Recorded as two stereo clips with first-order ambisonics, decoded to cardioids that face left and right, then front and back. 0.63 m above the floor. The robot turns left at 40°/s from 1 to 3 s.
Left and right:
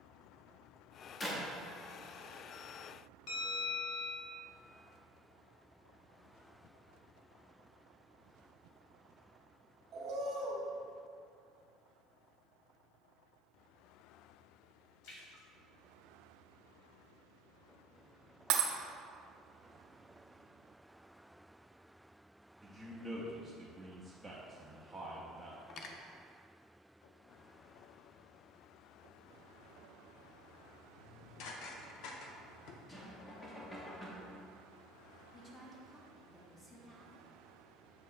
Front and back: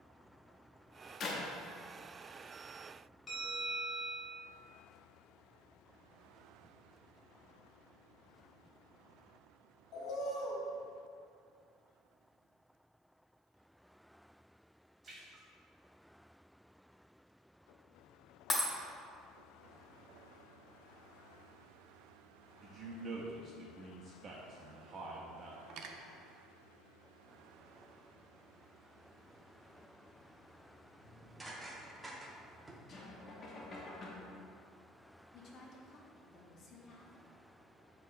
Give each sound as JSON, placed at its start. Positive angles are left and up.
{"t": 1.2, "sound": "a clap", "azimuth_deg": 35, "distance_m": 0.8}
{"t": 3.3, "sound": "a bell", "azimuth_deg": 70, "distance_m": 1.5}
{"t": 9.9, "sound": "a bird", "azimuth_deg": -40, "distance_m": 1.3}
{"t": 15.0, "sound": "a splash", "azimuth_deg": 105, "distance_m": 1.5}
{"t": 18.5, "sound": "breaking glass", "azimuth_deg": -80, "distance_m": 0.7}
{"t": 22.6, "sound": "a man speaking", "azimuth_deg": -175, "distance_m": 0.6}
{"t": 25.7, "sound": "cutlery clinking", "azimuth_deg": 140, "distance_m": 0.5}
{"t": 31.0, "sound": "dishes clattering", "azimuth_deg": 100, "distance_m": 0.6}
{"t": 32.9, "sound": "knocking", "azimuth_deg": 30, "distance_m": 0.8}
{"t": 35.3, "sound": "a woman speaking", "azimuth_deg": 25, "distance_m": 1.0}